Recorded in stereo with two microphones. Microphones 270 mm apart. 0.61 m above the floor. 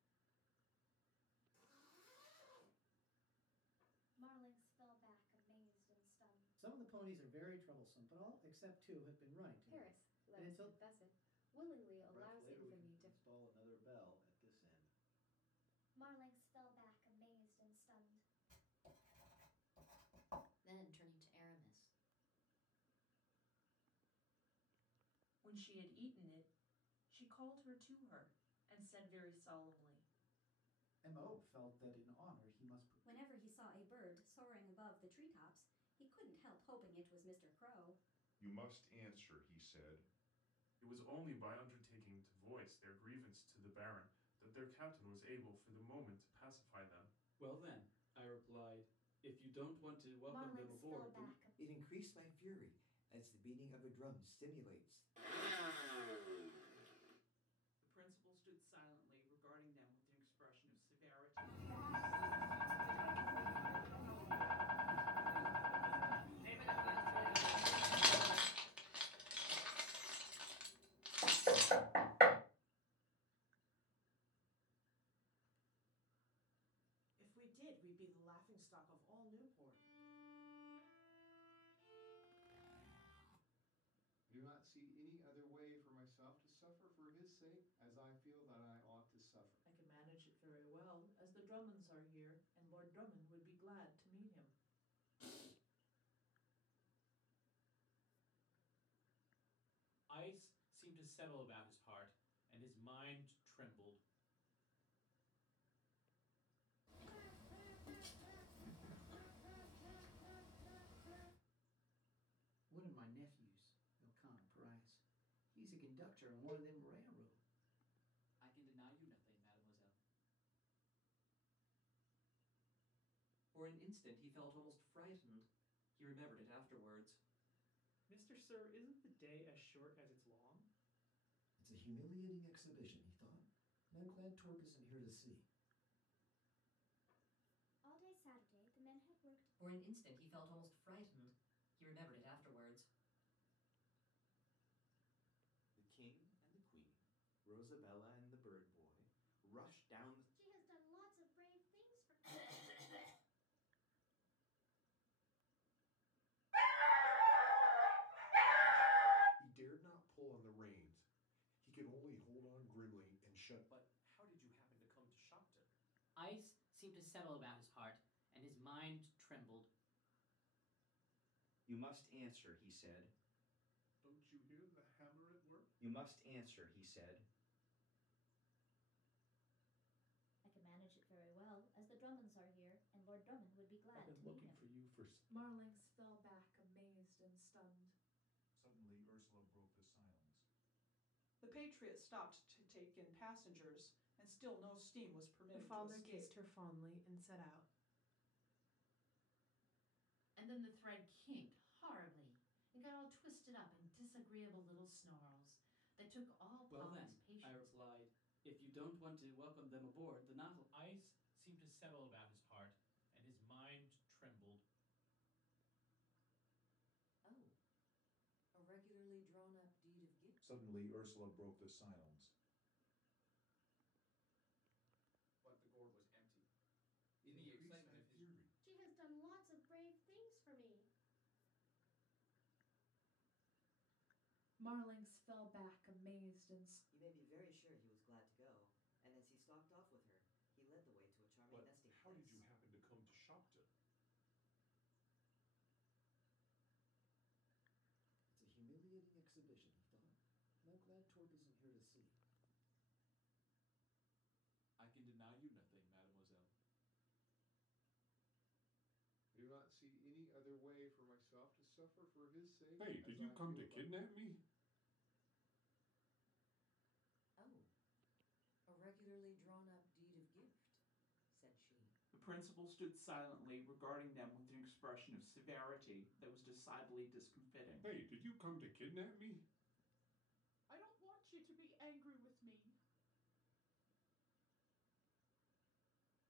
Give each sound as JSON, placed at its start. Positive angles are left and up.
{"t": 1.5, "sound": "a zipper", "side_deg": -15, "distance_m": 1.5}
{"t": 4.2, "sound": "a woman speaking", "side_deg": -45, "distance_m": 1.7}
{"t": 6.6, "sound": "a man speaking", "side_deg": -45, "distance_m": 0.9}
{"t": 9.7, "sound": "a woman speaking", "side_deg": -45, "distance_m": 1.5}
{"t": 12.1, "sound": "a man speaking", "side_deg": -30, "distance_m": 1.1}
{"t": 15.9, "sound": "a woman speaking", "side_deg": -40, "distance_m": 1.5}
{"t": 18.5, "sound": "writing", "side_deg": -30, "distance_m": 1.7}
{"t": 20.6, "sound": "a woman speaking", "side_deg": 35, "distance_m": 0.7}
{"t": 25.4, "sound": "a woman speaking", "side_deg": -50, "distance_m": 1.7}
{"t": 31.0, "sound": "a man speaking", "side_deg": -15, "distance_m": 1.7}
{"t": 33.0, "sound": "a woman speaking", "side_deg": 15, "distance_m": 0.8}
{"t": 38.4, "sound": "a man speaking", "side_deg": 5, "distance_m": 0.7}
{"t": 40.8, "sound": "a man speaking", "side_deg": -50, "distance_m": 1.7}
{"t": 47.4, "sound": "a man speaking", "side_deg": -50, "distance_m": 1.6}
{"t": 50.3, "sound": "a woman speaking", "side_deg": -35, "distance_m": 1.7}
{"t": 51.6, "sound": "a man speaking", "side_deg": 20, "distance_m": 0.7}
{"t": 55.2, "sound": "a blender", "side_deg": -25, "distance_m": 0.8}
{"t": 57.8, "sound": "a woman speaking", "side_deg": -55, "distance_m": 1.1}
{"t": 61.4, "sound": "tapping", "side_deg": -55, "distance_m": 1.4}
{"t": 67.3, "sound": "keys jangling", "side_deg": -5, "distance_m": 0.5}
{"t": 71.2, "sound": "knocking", "side_deg": -35, "distance_m": 1.4}
{"t": 77.2, "sound": "a woman speaking", "side_deg": -55, "distance_m": 2.0}
{"t": 79.7, "sound": "a violin", "side_deg": -50, "distance_m": 0.6}
{"t": 82.2, "sound": "a zipper", "side_deg": -5, "distance_m": 0.6}
{"t": 84.3, "sound": "a man speaking", "side_deg": -25, "distance_m": 1.3}
{"t": 89.7, "sound": "a woman speaking", "side_deg": -30, "distance_m": 1.3}
{"t": 95.2, "sound": "breathing", "side_deg": 60, "distance_m": 0.5}
{"t": 100.1, "sound": "a man speaking", "side_deg": 25, "distance_m": 0.8}
{"t": 106.9, "sound": "a bird", "side_deg": -20, "distance_m": 1.0}
{"t": 112.7, "sound": "a man speaking", "side_deg": -35, "distance_m": 1.1}
{"t": 116.5, "sound": "a cowbell", "side_deg": -30, "distance_m": 1.5}
{"t": 118.4, "sound": "a man speaking", "side_deg": 10, "distance_m": 1.1}
{"t": 123.5, "sound": "a man speaking", "side_deg": -25, "distance_m": 1.3}
{"t": 128.1, "sound": "a man speaking", "side_deg": 5, "distance_m": 0.5}
{"t": 131.6, "sound": "a man speaking", "side_deg": -65, "distance_m": 1.7}
{"t": 137.8, "sound": "a woman speaking", "side_deg": 25, "distance_m": 0.7}
{"t": 139.6, "sound": "a man speaking", "side_deg": -65, "distance_m": 1.8}
{"t": 145.8, "sound": "a man speaking", "side_deg": 15, "distance_m": 0.7}
{"t": 150.3, "sound": "a woman speaking", "side_deg": -55, "distance_m": 1.5}
{"t": 152.2, "sound": "a cough", "side_deg": 50, "distance_m": 0.8}
{"t": 156.5, "sound": "a dog barking", "side_deg": -45, "distance_m": 0.6}
{"t": 159.4, "sound": "a man speaking", "side_deg": 25, "distance_m": 0.7}
{"t": 163.7, "sound": "a man speaking", "side_deg": 10, "distance_m": 0.7}
{"t": 166.2, "sound": "a man speaking", "side_deg": -5, "distance_m": 0.7}
{"t": 171.7, "sound": "a man speaking", "side_deg": -30, "distance_m": 1.1}
{"t": 174.0, "sound": "a man speaking", "side_deg": -25, "distance_m": 1.2}
{"t": 175.8, "sound": "a man speaking", "side_deg": -50, "distance_m": 1.8}
{"t": 180.4, "sound": "a woman speaking", "side_deg": 25, "distance_m": 0.7}
{"t": 183.9, "sound": "a man speaking", "side_deg": -45, "distance_m": 1.4}
{"t": 185.3, "sound": "a woman speaking", "side_deg": -40, "distance_m": 1.2}
{"t": 188.6, "sound": "a man speaking", "side_deg": -60, "distance_m": 1.6}
{"t": 191.4, "sound": "a woman speaking", "side_deg": 5, "distance_m": 1.0}
{"t": 195.5, "sound": "a woman speaking", "side_deg": 0, "distance_m": 0.5}
{"t": 200.4, "sound": "a woman speaking", "side_deg": -50, "distance_m": 1.5}
{"t": 206.7, "sound": "a man speaking", "side_deg": -20, "distance_m": 0.8}
{"t": 210.7, "sound": "a man speaking", "side_deg": -40, "distance_m": 1.8}
{"t": 217.2, "sound": "a woman speaking", "side_deg": 25, "distance_m": 0.7}
{"t": 220.4, "sound": "a man speaking", "side_deg": -40, "distance_m": 1.3}
{"t": 225.4, "sound": "a man speaking", "side_deg": -30, "distance_m": 1.6}
{"t": 227.2, "sound": "a man speaking", "side_deg": -20, "distance_m": 0.9}
{"t": 228.6, "sound": "a woman speaking", "side_deg": 0, "distance_m": 0.8}
{"t": 234.6, "sound": "a woman speaking", "side_deg": -35, "distance_m": 0.7}
{"t": 236.9, "sound": "a man speaking", "side_deg": 25, "distance_m": 0.6}
{"t": 241.5, "sound": "a man speaking", "side_deg": -45, "distance_m": 1.1}
{"t": 248.3, "sound": "a man speaking", "side_deg": -50, "distance_m": 1.2}
{"t": 254.8, "sound": "a man speaking", "side_deg": -20, "distance_m": 0.6}
{"t": 259.3, "sound": "a man speaking", "side_deg": -45, "distance_m": 1.3}
{"t": 262.8, "sound": "a man speaking", "side_deg": -20, "distance_m": 0.5}
{"t": 267.4, "sound": "a woman speaking", "side_deg": 35, "distance_m": 0.6}
{"t": 272.1, "sound": "a woman speaking", "side_deg": 10, "distance_m": 0.9}
{"t": 277.8, "sound": "a man speaking", "side_deg": -25, "distance_m": 0.6}
{"t": 280.7, "sound": "a woman speaking", "side_deg": -15, "distance_m": 0.6}